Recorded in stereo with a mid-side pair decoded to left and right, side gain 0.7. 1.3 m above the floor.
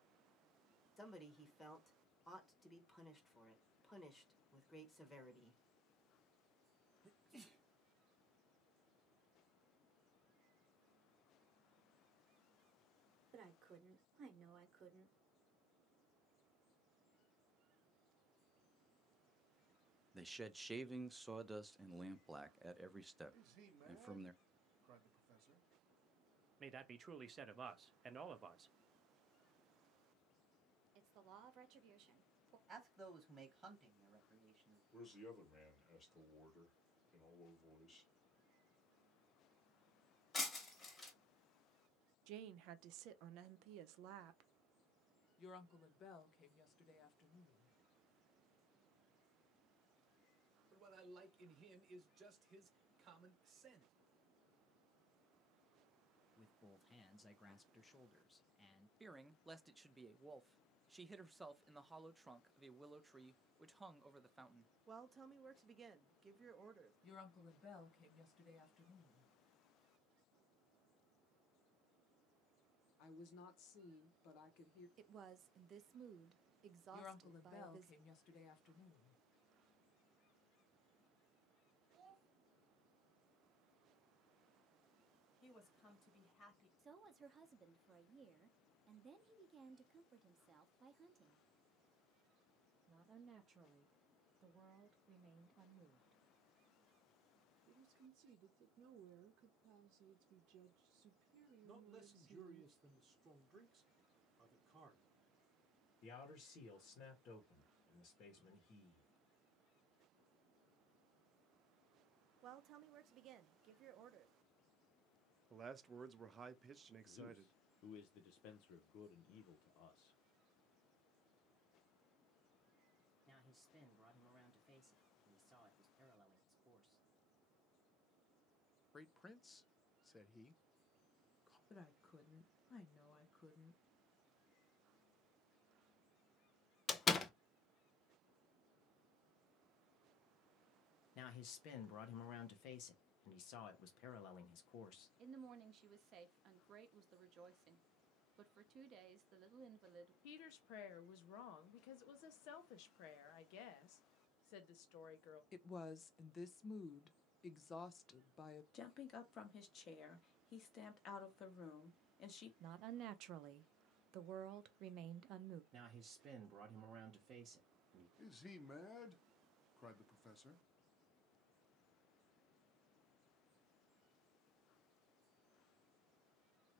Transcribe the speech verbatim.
Somebody, he felt, ought to be punished for it, punished with great severity. But I couldn't. I know I couldn't. They shed shavings, sawdust, and lampblack at every step. Is he mad? And from their... cried the professor. May that be truly said of us, and all of us. It's the law of retribution. Well, ask those who make hunting their recreation. Where's the other man? Asked the warder in a low voice. Jane had to sit on Anthea's lap. Your uncle and Belle came yesterday afternoon. But what I like in him is just his common sense. With both hands, I grasped her shoulders, and, fearing lest it should be a wolf, she hid herself in the hollow trunk of a willow tree which hung over the fountain. Well, tell me where to begin. Give your orders. Your uncle and Belle came yesterday afternoon. I was not seen, but I could hear... It was in this mood, exhausted by... Your uncle and Belle this... came yesterday afternoon. He was come to be happy. So was her husband for a year, and then he began to comfort himself by hunting. Not unnaturally, the world remained unmoved. It was conceded that nowhere could Palisades be judged superior... Not less injurious than the strong drinks are the carn. The outer seal snapped open, and the spaceman heaved. Well, tell me where to begin. Give your orders. The last words were high-pitched and excited. Zeus, who is the dispenser of good and evil to us. Now his spin brought him around to face it, and he saw it was paralleling its course. Great Prince, said he. But I couldn't. I know I couldn't. Now his spin brought him around to face it, and he saw it was paralleling his course. In the morning she was safe, and great was the rejoicing. But for two days the little invalid... Peter's prayer was wrong, because it was a selfish prayer, I guess, said the story girl. It was in this mood, exhausted by a... Jumping up from his chair, he stamped out of the room, and she... Not unnaturally, the world remained unmoved. Now his spin brought him around to face it. He... Is he mad? Cried the professor.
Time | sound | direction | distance
1.0 | a man speaking | 15° left | 1.3 m
7.0 | a sneeze | 5° right | 0.6 m
13.3 | a woman speaking | 45° right | 1.2 m
20.1 | a man speaking | 10° right | 0.5 m
23.3 | a man speaking | 55° right | 1.1 m
26.6 | a man speaking | 30° right | 0.6 m
30.9 | a woman speaking | 60° right | 1.0 m
32.7 | a man speaking | 15° right | 1.2 m
34.9 | a man speaking | 30° left | 1.5 m
40.3 | breaking glass | 25° left | 1.5 m
42.3 | a woman speaking | 65° right | 0.6 m
45.4 | a woman speaking | 40° left | 0.8 m
50.7 | a man speaking | 40° right | 1.3 m
56.4 | a man speaking | 15° left | 0.6 m
59.0 | a man speaking | 10° right | 0.5 m
64.9 | a woman speaking | 20° right | 0.8 m
67.0 | a woman speaking | 35° left | 1.7 m
73.0 | a woman speaking | 60° left | 1.0 m
75.0 | a woman speaking | 40° right | 0.6 m
76.9 | a woman speaking | 55° left | 0.9 m
81.9 | a child speaking | 30° right | 1.2 m
85.4 | a woman speaking | 35° left | 1.7 m
86.8 | a woman speaking | 25° right | 0.9 m
92.9 | a woman speaking | 30° right | 0.7 m
97.7 | a woman speaking | 60° right | 0.8 m
101.6 | a man speaking | 25° right | 1.0 m
106.0 | a man speaking | 55° left | 1.2 m
112.4 | a woman speaking | 50° right | 0.6 m
115.5 | a man speaking | 30° right | 0.6 m
117.0 | a man speaking | 60° left | 0.5 m
123.3 | a man speaking | 5° right | 1.0 m
128.9 | a man speaking | 20° left | 0.5 m
131.7 | a woman speaking | 25° left | 0.7 m
136.9 | a door slam | 30° left | 0.5 m
141.2 | a man speaking | 60° left | 0.8 m
145.2 | a woman speaking | 45° right | 0.8 m
150.2 | a woman speaking | 70° left | 0.8 m
155.5 | a woman speaking | 30° left | 0.6 m
158.7 | a woman speaking | 40° left | 1.1 m
162.6 | a woman speaking | 60° right | 0.6 m
165.7 | a man speaking | 50° right | 0.9 m
168.2 | a man speaking | 20° left | 1.0 m